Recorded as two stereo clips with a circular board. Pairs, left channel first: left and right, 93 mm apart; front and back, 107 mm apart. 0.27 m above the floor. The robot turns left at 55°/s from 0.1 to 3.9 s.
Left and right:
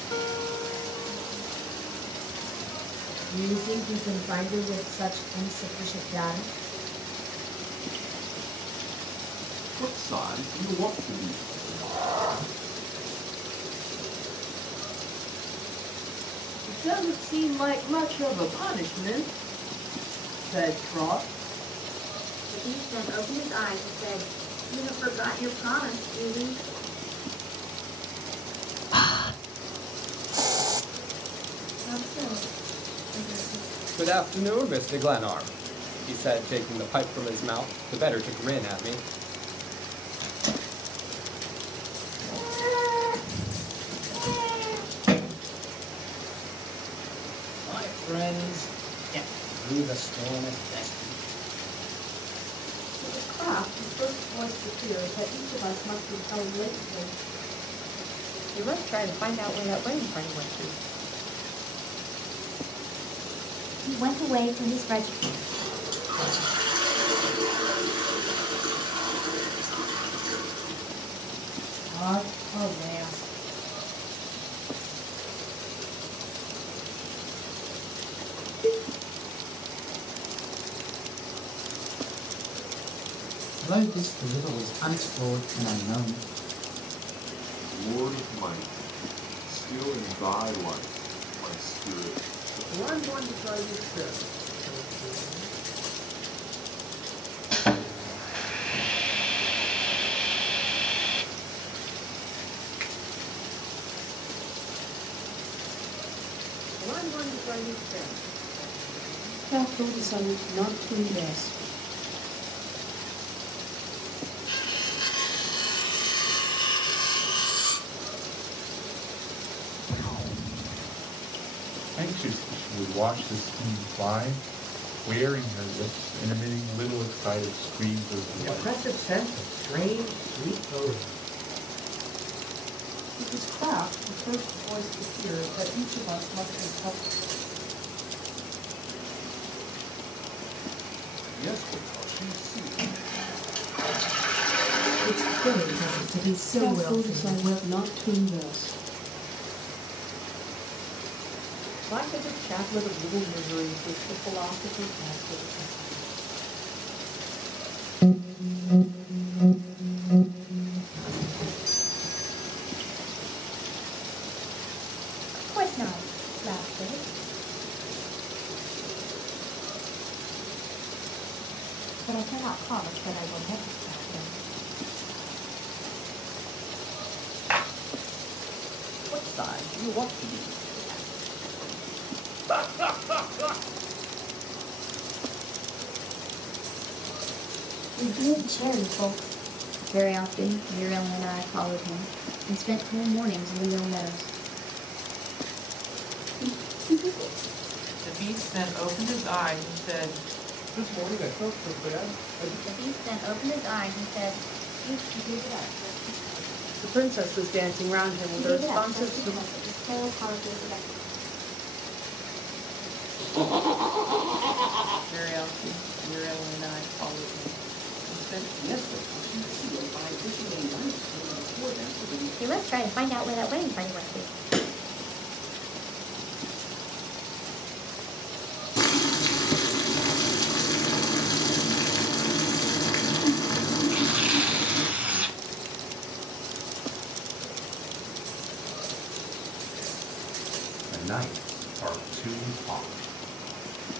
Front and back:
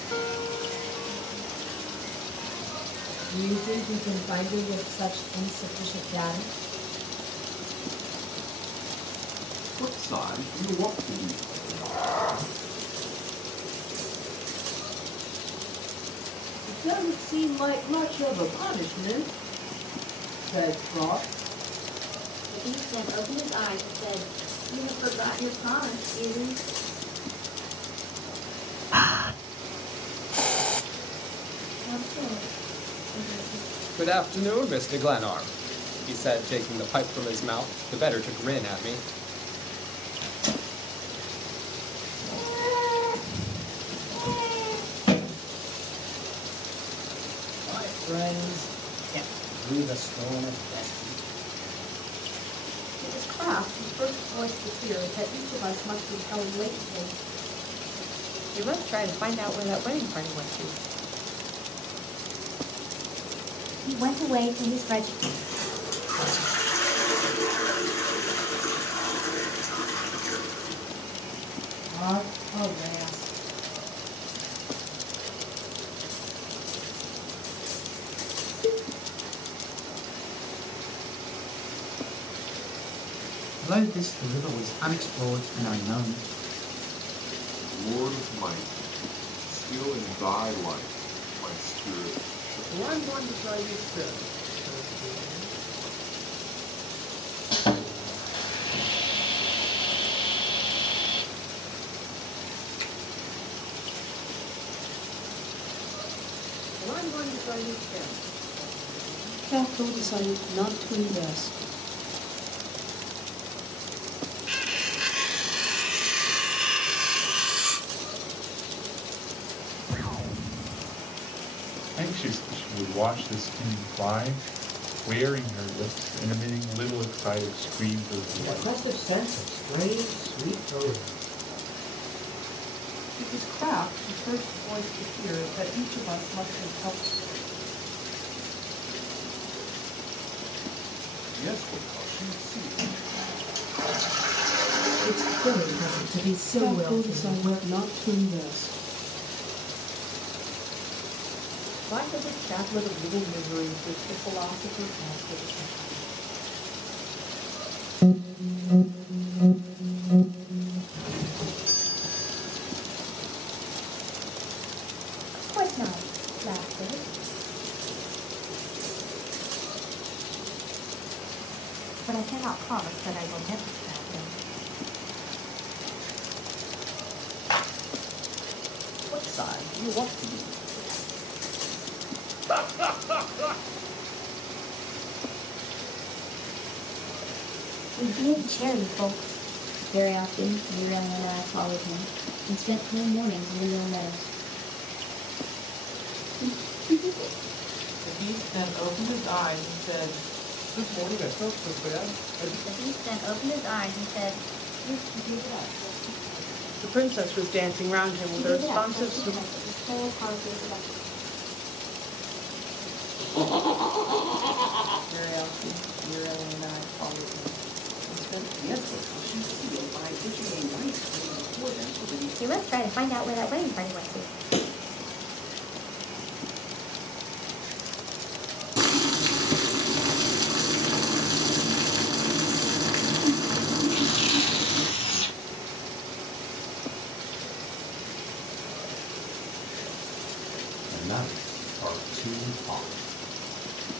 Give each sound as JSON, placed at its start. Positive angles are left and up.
{"t": 0.1, "sound": "a guitar", "azimuth_deg": 50, "distance_m": 0.9}
{"t": 3.3, "sound": "a woman speaking", "azimuth_deg": 0, "distance_m": 3.5}
{"t": 9.8, "sound": "a man speaking", "azimuth_deg": -50, "distance_m": 2.5}
{"t": 11.5, "sound": "a cat meowing", "azimuth_deg": -70, "distance_m": 1.1}
{"t": 16.7, "sound": "a woman speaking", "azimuth_deg": 5, "distance_m": 2.5}
{"t": 22.5, "sound": "a woman speaking", "azimuth_deg": 25, "distance_m": 3.5}
{"t": 28.9, "sound": "breathing", "azimuth_deg": 115, "distance_m": 0.5}
{"t": 30.3, "sound": "a hiss", "azimuth_deg": -75, "distance_m": 0.6}
{"t": 31.9, "sound": "a woman speaking", "azimuth_deg": 25, "distance_m": 3.5}
{"t": 34.0, "sound": "a man speaking", "azimuth_deg": -80, "distance_m": 0.9}
{"t": 40.2, "sound": "tearing paper", "azimuth_deg": -135, "distance_m": 1.7}
{"t": 42.2, "sound": "a cat meowing", "azimuth_deg": -35, "distance_m": 3.5}
{"t": 45.1, "sound": "a thud", "azimuth_deg": -35, "distance_m": 3.5}
{"t": 47.7, "sound": "a man speaking", "azimuth_deg": 180, "distance_m": 1.7}
{"t": 53.0, "sound": "a woman speaking", "azimuth_deg": 115, "distance_m": 2.5}
{"t": 58.5, "sound": "a woman speaking", "azimuth_deg": 115, "distance_m": 1.0}
{"t": 63.9, "sound": "a woman speaking", "azimuth_deg": -135, "distance_m": 1.7}
{"t": 65.2, "sound": "a toilet flushing", "azimuth_deg": -60, "distance_m": 1.9}
{"t": 71.9, "sound": "a woman speaking", "azimuth_deg": -45, "distance_m": 4.0}
{"t": 78.6, "sound": "a cowbell", "azimuth_deg": 15, "distance_m": 3.5}
{"t": 83.6, "sound": "a man speaking", "azimuth_deg": 85, "distance_m": 2.0}
{"t": 87.7, "sound": "a man speaking", "azimuth_deg": 60, "distance_m": 1.9}
{"t": 92.7, "sound": "a woman speaking", "azimuth_deg": -125, "distance_m": 1.2}
{"t": 97.5, "sound": "sawing", "azimuth_deg": 10, "distance_m": 1.0}
{"t": 102.8, "sound": "a finger snap", "azimuth_deg": -25, "distance_m": 2.5}
{"t": 106.8, "sound": "a woman speaking", "azimuth_deg": -25, "distance_m": 1.4}
{"t": 109.5, "sound": "a woman speaking", "azimuth_deg": -80, "distance_m": 1.4}
{"t": 114.5, "sound": "cutlery clinking", "azimuth_deg": 100, "distance_m": 0.8}
{"t": 119.9, "sound": "an explosion", "azimuth_deg": 95, "distance_m": 0.7}
{"t": 122.0, "sound": "a man speaking", "azimuth_deg": -80, "distance_m": 1.5}
{"t": 128.4, "sound": "a man speaking", "azimuth_deg": 25, "distance_m": 3.5}
{"t": 133.2, "sound": "a woman speaking", "azimuth_deg": -70, "distance_m": 1.7}
{"t": 137.0, "sound": "a camera shutter", "azimuth_deg": -65, "distance_m": 2.0}
{"t": 141.3, "sound": "a man speaking", "azimuth_deg": 130, "distance_m": 2.0}
{"t": 142.8, "sound": "a toilet flushing", "azimuth_deg": 160, "distance_m": 1.3}
{"t": 145.0, "sound": "a woman speaking", "azimuth_deg": -135, "distance_m": 3.0}
{"t": 146.6, "sound": "a woman speaking", "azimuth_deg": 150, "distance_m": 1.6}
{"t": 151.9, "sound": "a woman speaking", "azimuth_deg": 20, "distance_m": 1.2}
{"t": 158.0, "sound": "an alarm", "azimuth_deg": 170, "distance_m": 0.6}
{"t": 160.9, "sound": "a doorbell", "azimuth_deg": -110, "distance_m": 3.0}
{"t": 165.3, "sound": "a woman speaking", "azimuth_deg": -175, "distance_m": 1.4}
{"t": 172.1, "sound": "a woman speaking", "azimuth_deg": 85, "distance_m": 1.7}
{"t": 177.5, "sound": "a clap", "azimuth_deg": -25, "distance_m": 1.5}
{"t": 179.1, "sound": "a man speaking", "azimuth_deg": 30, "distance_m": 1.3}
{"t": 182.5, "sound": "laughter", "azimuth_deg": -130, "distance_m": 1.5}
{"t": 188.0, "sound": "a woman speaking", "azimuth_deg": 80, "distance_m": 1.5}
{"t": 189.9, "sound": "a woman speaking", "azimuth_deg": -5, "distance_m": 2.5}
{"t": 196.4, "sound": "a giggle", "azimuth_deg": -45, "distance_m": 3.5}
{"t": 198.1, "sound": "a woman speaking", "azimuth_deg": 5, "distance_m": 1.7}
{"t": 200.7, "sound": "a man speaking", "azimuth_deg": -55, "distance_m": 1.6}
{"t": 202.7, "sound": "a woman speaking", "azimuth_deg": -65, "distance_m": 1.2}
{"t": 205.1, "sound": "a woman speaking", "azimuth_deg": -30, "distance_m": 2.0}
{"t": 206.8, "sound": "a woman speaking", "azimuth_deg": -110, "distance_m": 1.2}
{"t": 208.3, "sound": "a woman speaking", "azimuth_deg": -45, "distance_m": 2.0}
{"t": 213.2, "sound": "laughter", "azimuth_deg": -35, "distance_m": 2.5}
{"t": 215.1, "sound": "a woman speaking", "azimuth_deg": 10, "distance_m": 1.4}
{"t": 218.6, "sound": "a man speaking", "azimuth_deg": -125, "distance_m": 2.0}
{"t": 222.4, "sound": "a woman speaking", "azimuth_deg": -10, "distance_m": 0.9}
{"t": 224.5, "sound": "a pop", "azimuth_deg": 5, "distance_m": 0.6}
{"t": 228.8, "sound": "boiling", "azimuth_deg": 130, "distance_m": 1.5}
{"t": 233.9, "sound": "tearing paper", "azimuth_deg": -20, "distance_m": 1.4}
{"t": 240.9, "sound": "a man speaking", "azimuth_deg": -20, "distance_m": 3.0}